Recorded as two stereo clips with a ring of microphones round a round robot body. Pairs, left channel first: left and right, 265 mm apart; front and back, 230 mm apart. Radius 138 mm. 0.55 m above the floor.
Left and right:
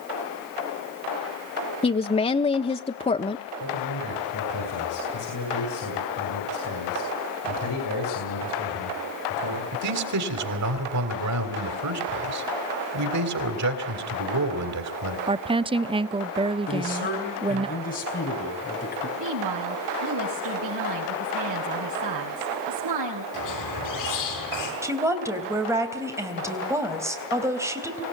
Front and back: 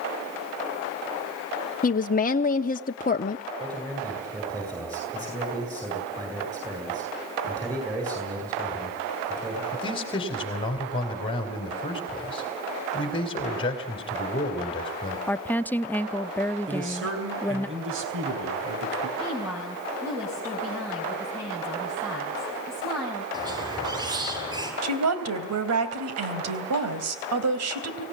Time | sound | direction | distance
1.8 | a woman speaking | 30° left | 0.8 m
3.6 | a man speaking | 105° left | 10 m
9.7 | a man speaking | 70° right | 4 m
15.3 | a woman speaking | 70° right | 0.6 m
16.7 | a man speaking | 150° left | 5.5 m
19.2 | a woman speaking | 100° right | 5 m
23.3 | a squeak | 110° left | 7.5 m
24.8 | a woman speaking | 170° right | 3 m